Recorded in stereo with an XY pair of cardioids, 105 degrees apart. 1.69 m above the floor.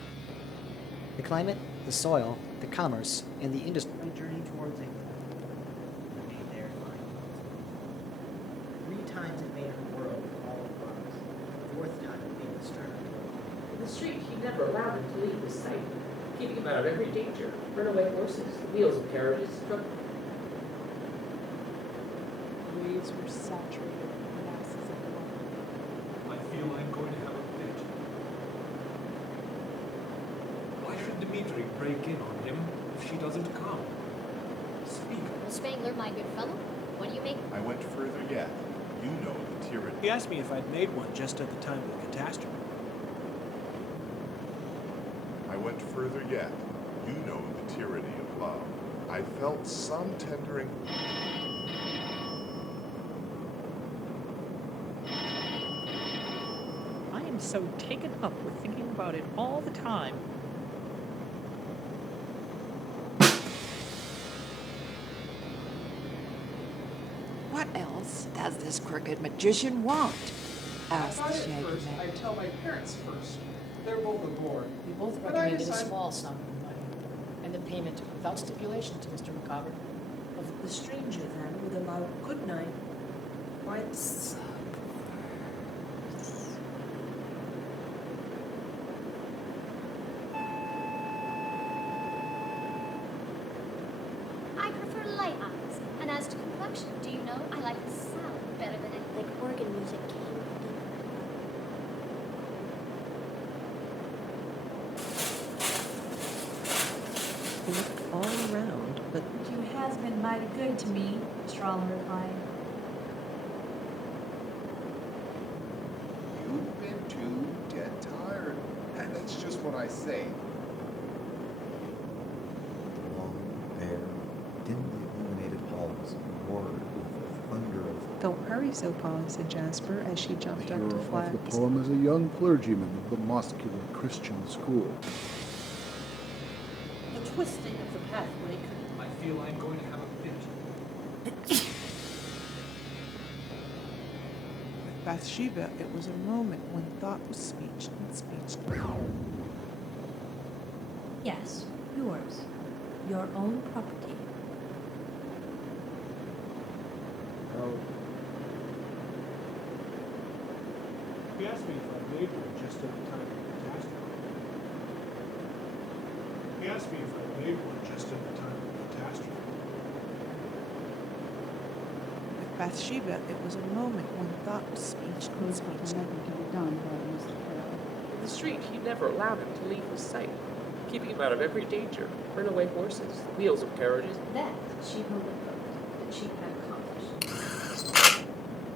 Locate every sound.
1.2 s a man speaking: 65° left, 0.8 m
3.9 s a man speaking: 40° left, 4.5 m
8.8 s a man speaking: 25° left, 6.5 m
13.7 s a woman speaking: 50° left, 7 m
22.6 s a woman speaking: 35° left, 1.8 m
26.3 s a man speaking: 35° left, 6.5 m
30.8 s a man speaking: 50° left, 5.5 m
35.4 s a woman speaking: 20° left, 2 m
37.5 s a man speaking: 10° left, 2.5 m
40.0 s a man speaking: 70° left, 1.0 m
45.5 s a man speaking: 40° left, 2 m
50.8 s a phone ringing: 25° left, 4 m
57.1 s a woman speaking: 40° right, 0.7 m
63.2 s a snare drum: 30° right, 0.6 m
67.5 s a woman speaking: 30° right, 1.1 m
71.0 s a woman speaking: 65° left, 4 m
74.8 s a man speaking: 20° left, 3.5 m
80.6 s a woman speaking: 40° left, 5 m
83.9 s whispering: 65° left, 2 m
90.3 s a flute: 5° right, 2.5 m
94.6 s a woman speaking: 5° left, 3.5 m
99.2 s a woman speaking: 25° left, 1.4 m
105.0 s footsteps: 25° left, 6 m
107.7 s a woman speaking: 40° right, 0.7 m
109.3 s a woman speaking: 25° right, 4.5 m
116.3 s a man speaking: 5° left, 3.5 m
123.0 s a man speaking: 30° left, 2 m
128.2 s a woman speaking: 35° right, 1.4 m
130.6 s a man speaking: 25° right, 0.5 m
137.1 s a man speaking: 10° right, 4 m
139.0 s a man speaking: 50° left, 6.5 m
141.2 s a sneeze: 65° right, 0.6 m
144.8 s a woman speaking: 50° left, 0.6 m
148.7 s an explosion: straight ahead, 0.6 m
151.2 s a woman speaking: straight ahead, 2.5 m
157.4 s a man speaking: 55° left, 3 m
161.4 s a man speaking: 60° left, 1.3 m
166.6 s a man speaking: 60° left, 6 m
172.4 s a woman speaking: 25° right, 0.7 m
175.1 s a woman speaking: 30° left, 1.3 m
178.1 s a woman speaking: 40° right, 1.9 m
184.3 s a woman speaking: 45° left, 2.5 m
187.2 s a camera shutter: 50° left, 1.8 m